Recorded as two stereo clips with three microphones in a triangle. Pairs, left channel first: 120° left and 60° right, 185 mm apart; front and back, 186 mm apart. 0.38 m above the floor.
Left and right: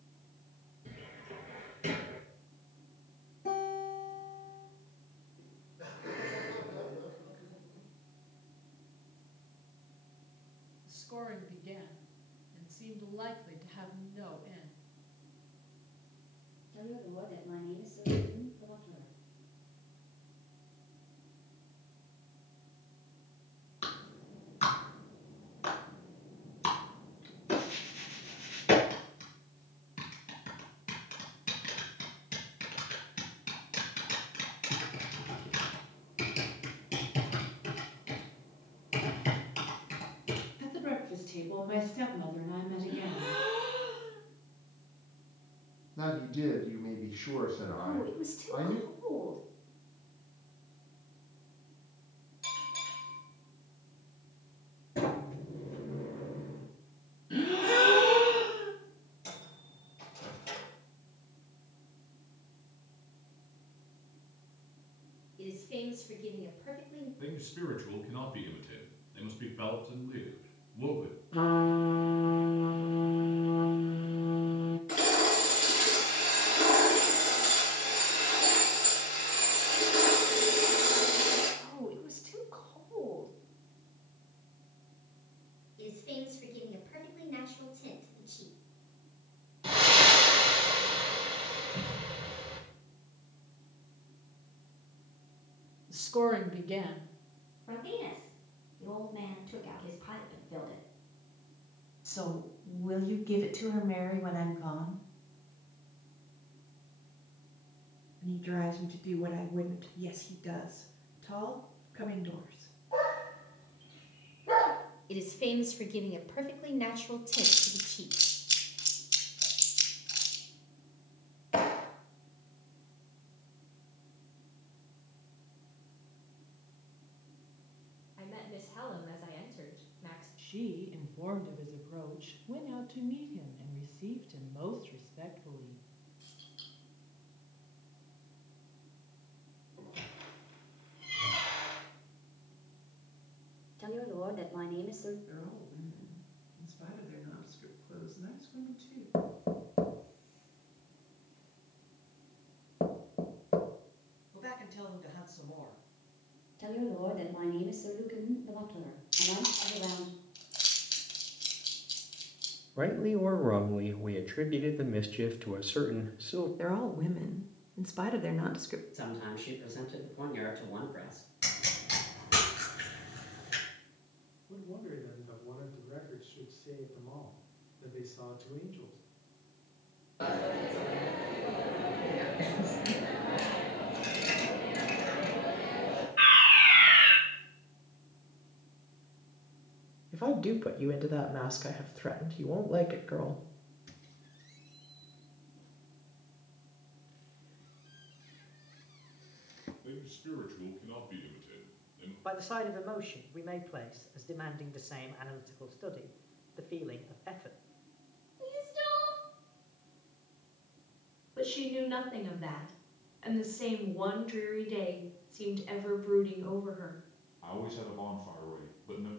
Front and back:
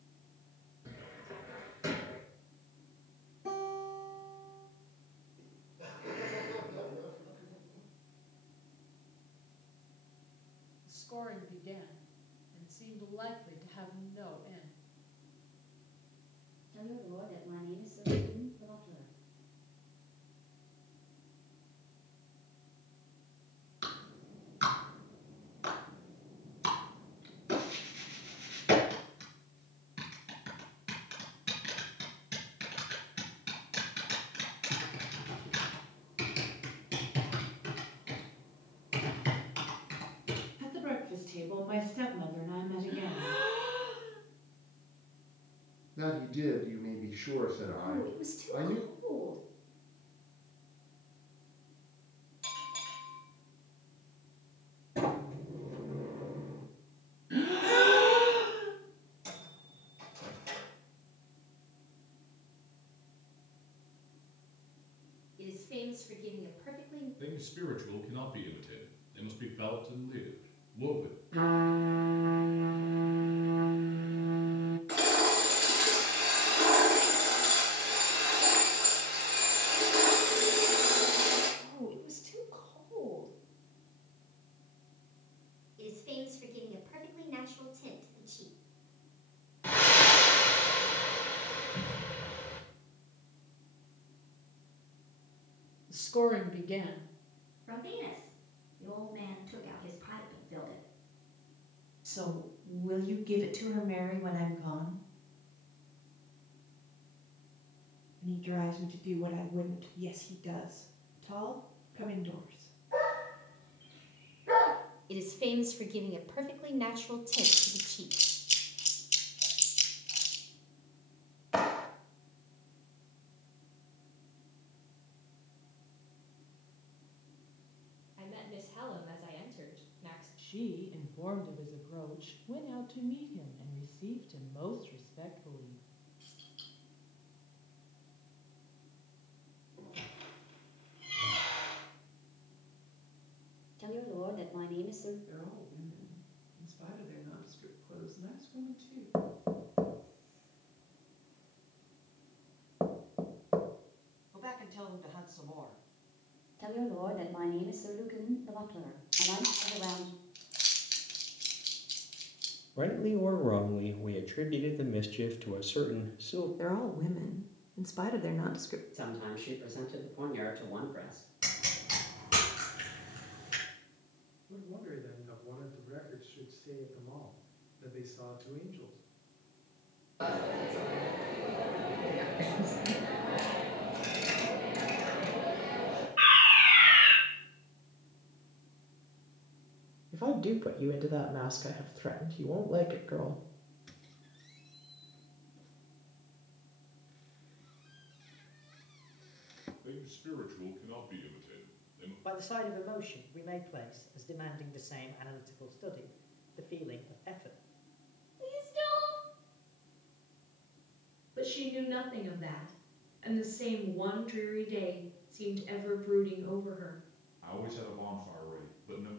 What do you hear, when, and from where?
0.8 s a cupboard door: 105° right, 2.5 m
3.5 s a guitar: 160° left, 5.5 m
5.4 s laughter: 135° left, 6.5 m
10.9 s a woman speaking: 75° right, 2.5 m
16.7 s a woman speaking: 145° left, 4 m
18.1 s a thud: 165° left, 3.5 m
23.8 s a clap: 170° left, 3.5 m
28.9 s tapping: 165° left, 3.5 m
34.7 s typing on a keyboard: 170° left, 3.5 m
40.6 s a woman speaking: 145° left, 4 m
42.9 s a gasp: 105° right, 1.7 m
46.0 s a man speaking: 175° right, 3 m
47.8 s a woman speaking: 160° right, 3 m
52.4 s a bell: 155° left, 4 m
55.0 s a sliding door: 155° left, 6.5 m
57.3 s a gasp: straight behind, 3.5 m
59.2 s a microwave: 155° left, 5.5 m
65.4 s a woman speaking: 170° left, 4.5 m
67.2 s a man speaking: 165° right, 3.5 m
71.3 s a trumpet: 175° left, 0.7 m
74.9 s hammering: 165° left, 4 m
81.6 s a woman speaking: 140° right, 1.6 m
85.8 s a woman speaking: 135° left, 4 m
89.6 s breathing: 70° right, 1.4 m
95.9 s a woman speaking: 20° right, 1.3 m
97.7 s a woman speaking: 175° right, 3.5 m
102.0 s a woman speaking: 165° right, 2.0 m
108.2 s a woman speaking: 130° left, 6 m
112.9 s a dog barking: straight behind, 3.5 m
115.1 s a woman speaking: 140° left, 1.3 m
117.3 s chewing: 50° right, 1.9 m
121.5 s a clap: 90° left, 1.1 m
128.2 s a woman speaking: straight behind, 1.7 m
130.4 s a woman speaking: 50° right, 1.6 m
136.2 s keys jangling: 135° left, 5 m
139.8 s a squeak: 120° right, 3 m
143.8 s a woman speaking: 40° left, 1.2 m
145.3 s a woman speaking: 135° left, 5 m
149.1 s knocking: 110° left, 0.8 m
154.3 s a man speaking: 120° left, 3 m
156.6 s a woman speaking: 105° left, 1.6 m
159.1 s chewing: 175° right, 1.7 m
162.8 s a man speaking: 20° left, 1.1 m
166.6 s a woman speaking: 10° left, 1.2 m
168.9 s a man speaking: 140° left, 6 m
171.4 s a pop: 140° left, 5.5 m
174.5 s a man speaking: 175° left, 4 m
180.2 s a dropped coin: 150° left, 2.5 m
186.2 s a fire alarm: 145° left, 5.5 m
190.1 s a woman speaking: 160° right, 1.1 m
193.9 s a squeak: 90° left, 0.8 m
199.8 s a man speaking: 160° left, 5 m
202.2 s a man speaking: 20° left, 1.2 m
208.4 s crying: 125° right, 2.5 m
211.4 s a woman speaking: 155° right, 3 m
217.4 s a man speaking: straight behind, 2 m